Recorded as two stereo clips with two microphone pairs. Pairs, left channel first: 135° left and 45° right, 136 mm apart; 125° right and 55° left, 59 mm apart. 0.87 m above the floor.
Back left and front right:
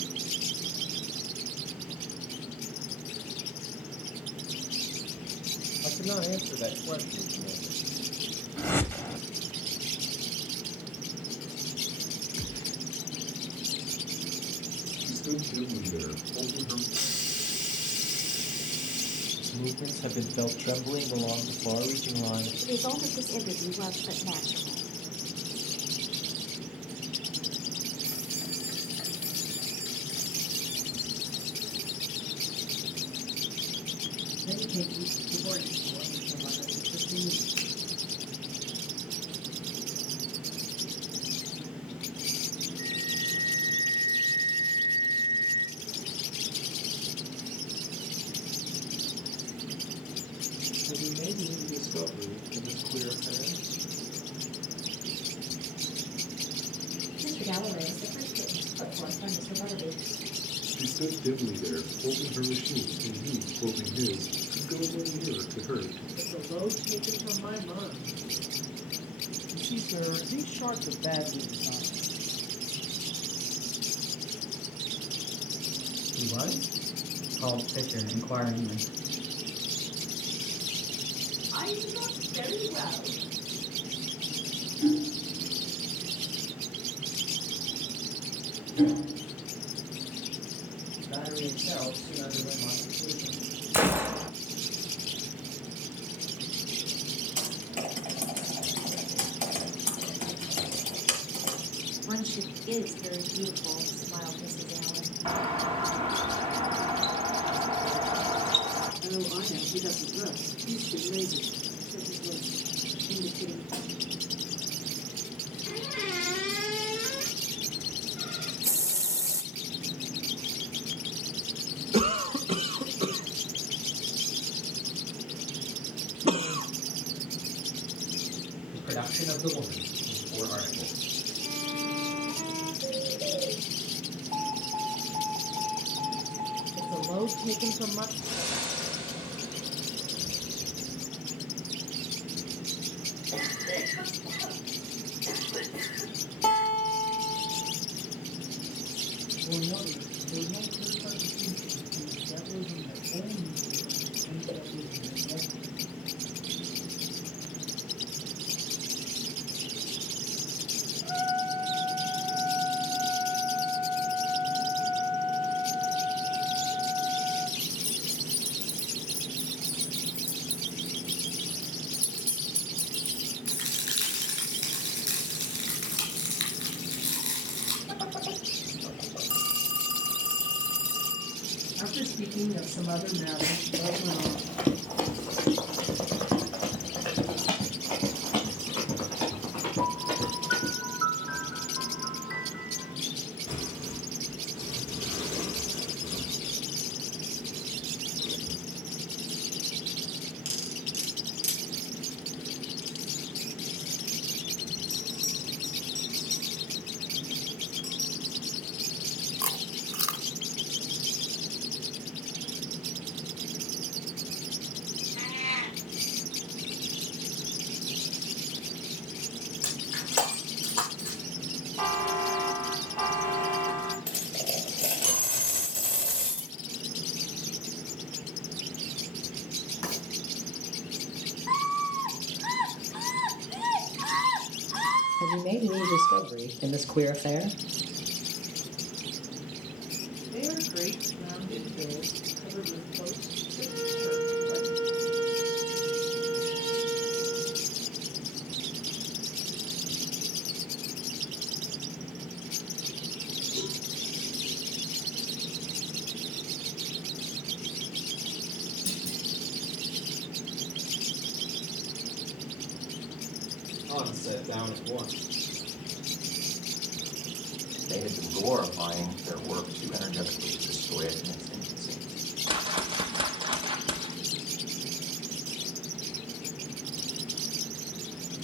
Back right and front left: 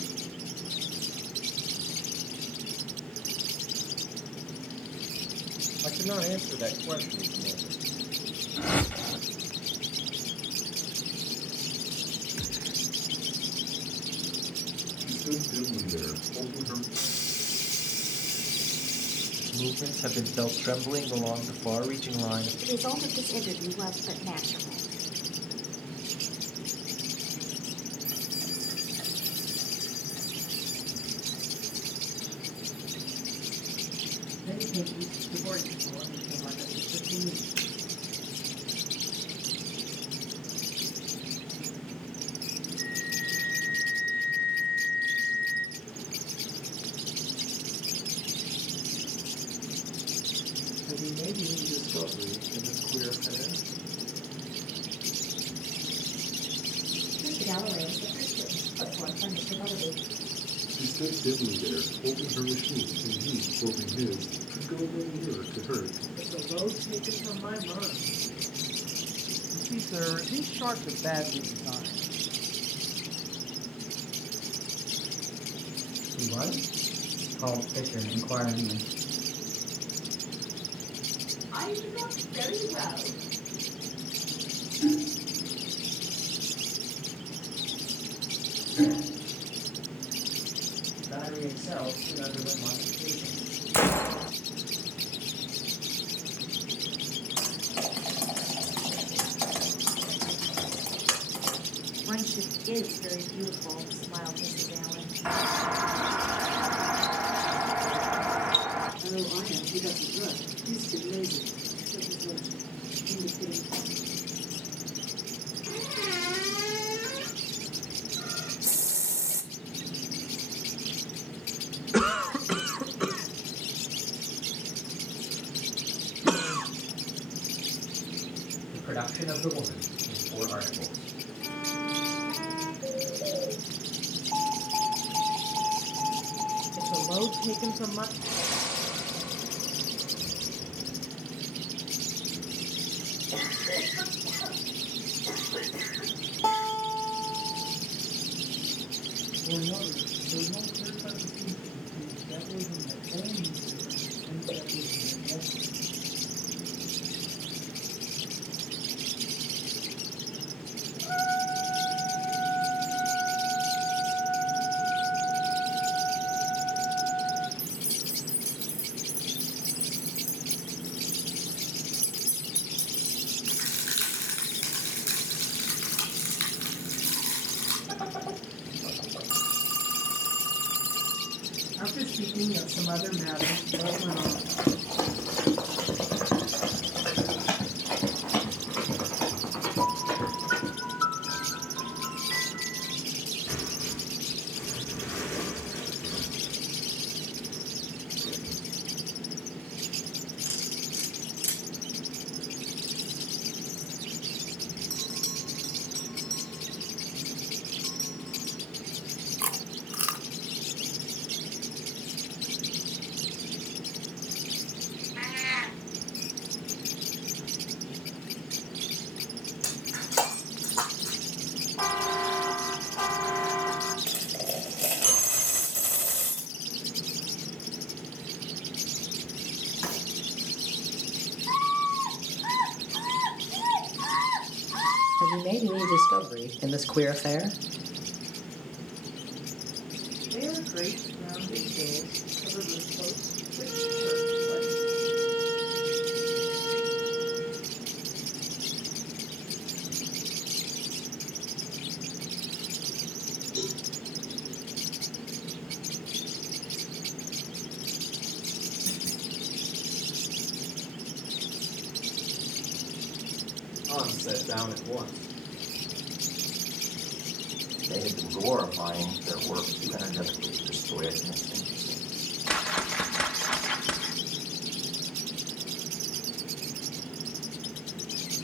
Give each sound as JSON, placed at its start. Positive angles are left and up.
{"t": 5.8, "sound": "a man speaking", "azimuth_deg": 135, "distance_m": 0.7}
{"t": 8.6, "sound": "a whoosh", "azimuth_deg": -165, "distance_m": 0.7}
{"t": 12.4, "sound": "a gunshot", "azimuth_deg": 90, "distance_m": 0.7}
{"t": 15.0, "sound": "a man speaking", "azimuth_deg": 0, "distance_m": 2.5}
{"t": 16.9, "sound": "a hiss", "azimuth_deg": -125, "distance_m": 2.0}
{"t": 19.4, "sound": "a man speaking", "azimuth_deg": 160, "distance_m": 0.8}
{"t": 22.6, "sound": "a woman speaking", "azimuth_deg": -165, "distance_m": 1.0}
{"t": 28.1, "sound": "keys jangling", "azimuth_deg": -140, "distance_m": 4.0}
{"t": 34.4, "sound": "a man speaking", "azimuth_deg": -160, "distance_m": 6.0}
{"t": 37.6, "sound": "a finger snap", "azimuth_deg": -165, "distance_m": 1.7}
{"t": 42.8, "sound": "a flute", "azimuth_deg": -70, "distance_m": 2.5}
{"t": 50.9, "sound": "a man speaking", "azimuth_deg": -175, "distance_m": 7.0}
{"t": 57.2, "sound": "a woman speaking", "azimuth_deg": -165, "distance_m": 6.0}
{"t": 60.8, "sound": "a man speaking", "azimuth_deg": -135, "distance_m": 2.5}
{"t": 66.2, "sound": "a woman speaking", "azimuth_deg": -170, "distance_m": 6.5}
{"t": 69.5, "sound": "a man speaking", "azimuth_deg": 125, "distance_m": 0.7}
{"t": 76.2, "sound": "a man speaking", "azimuth_deg": -155, "distance_m": 3.5}
{"t": 81.5, "sound": "a woman speaking", "azimuth_deg": -170, "distance_m": 5.5}
{"t": 84.8, "sound": "hammering", "azimuth_deg": -170, "distance_m": 5.0}
{"t": 91.0, "sound": "a man speaking", "azimuth_deg": -160, "distance_m": 4.0}
{"t": 93.7, "sound": "a gunshot", "azimuth_deg": -110, "distance_m": 0.6}
{"t": 97.4, "sound": "typing on a keyboard", "azimuth_deg": -50, "distance_m": 2.0}
{"t": 102.1, "sound": "a woman speaking", "azimuth_deg": 0, "distance_m": 1.5}
{"t": 105.2, "sound": "a doorbell", "azimuth_deg": -15, "distance_m": 1.2}
{"t": 109.0, "sound": "a woman speaking", "azimuth_deg": -170, "distance_m": 7.5}
{"t": 113.7, "sound": "a snare drum", "azimuth_deg": -155, "distance_m": 2.5}
{"t": 115.7, "sound": "a squeak", "azimuth_deg": -140, "distance_m": 2.5}
{"t": 118.6, "sound": "a hiss", "azimuth_deg": 25, "distance_m": 0.8}
{"t": 121.9, "sound": "a cough", "azimuth_deg": -30, "distance_m": 0.7}
{"t": 128.7, "sound": "a man speaking", "azimuth_deg": -160, "distance_m": 3.5}
{"t": 131.4, "sound": "a violin", "azimuth_deg": -75, "distance_m": 1.4}
{"t": 132.8, "sound": "a bird", "azimuth_deg": -20, "distance_m": 1.0}
{"t": 134.3, "sound": "an alarm", "azimuth_deg": -60, "distance_m": 2.5}
{"t": 136.8, "sound": "a woman speaking", "azimuth_deg": -80, "distance_m": 0.7}
{"t": 138.2, "sound": "breathing", "azimuth_deg": -175, "distance_m": 5.0}
{"t": 143.3, "sound": "a cough", "azimuth_deg": -150, "distance_m": 4.5}
{"t": 146.4, "sound": "a guitar", "azimuth_deg": -150, "distance_m": 1.7}
{"t": 149.4, "sound": "a man speaking", "azimuth_deg": -175, "distance_m": 5.0}
{"t": 154.5, "sound": "a whoosh", "azimuth_deg": -175, "distance_m": 1.6}
{"t": 161.0, "sound": "a trumpet", "azimuth_deg": -105, "distance_m": 1.5}
{"t": 167.6, "sound": "keys jangling", "azimuth_deg": -115, "distance_m": 1.5}
{"t": 173.5, "sound": "a crack", "azimuth_deg": -170, "distance_m": 4.0}
{"t": 177.9, "sound": "laughter", "azimuth_deg": -175, "distance_m": 5.0}
{"t": 179.3, "sound": "a phone ringing", "azimuth_deg": -90, "distance_m": 0.8}
{"t": 181.8, "sound": "a woman speaking", "azimuth_deg": -175, "distance_m": 5.5}
{"t": 183.4, "sound": "running footsteps", "azimuth_deg": -95, "distance_m": 1.0}
{"t": 189.8, "sound": "a piano", "azimuth_deg": -145, "distance_m": 4.0}
{"t": 193.5, "sound": "tearing paper", "azimuth_deg": -170, "distance_m": 5.5}
{"t": 200.4, "sound": "cutlery clinking", "azimuth_deg": -70, "distance_m": 2.0}
{"t": 204.9, "sound": "a bell", "azimuth_deg": 160, "distance_m": 1.0}
{"t": 209.4, "sound": "chewing", "azimuth_deg": 15, "distance_m": 0.7}
{"t": 215.2, "sound": "a cat meowing", "azimuth_deg": -30, "distance_m": 1.3}
{"t": 219.6, "sound": "breaking glass", "azimuth_deg": -150, "distance_m": 5.0}
{"t": 221.8, "sound": "a buzzer", "azimuth_deg": -150, "distance_m": 5.0}
{"t": 224.1, "sound": "a dropped coin", "azimuth_deg": -175, "distance_m": 1.3}
{"t": 229.8, "sound": "writing", "azimuth_deg": -160, "distance_m": 6.0}
{"t": 231.5, "sound": "a scream", "azimuth_deg": -130, "distance_m": 1.9}
{"t": 235.2, "sound": "a man speaking", "azimuth_deg": -45, "distance_m": 1.2}
{"t": 240.3, "sound": "a woman speaking", "azimuth_deg": -155, "distance_m": 5.5}
{"t": 243.7, "sound": "a violin", "azimuth_deg": -150, "distance_m": 5.0}
{"t": 253.6, "sound": "a cowbell", "azimuth_deg": -170, "distance_m": 5.0}
{"t": 258.9, "sound": "a clunk", "azimuth_deg": -105, "distance_m": 1.6}
{"t": 263.9, "sound": "a man speaking", "azimuth_deg": -75, "distance_m": 3.0}
{"t": 267.9, "sound": "a man speaking", "azimuth_deg": 10, "distance_m": 2.0}
{"t": 272.5, "sound": "a whoosh", "azimuth_deg": -60, "distance_m": 0.8}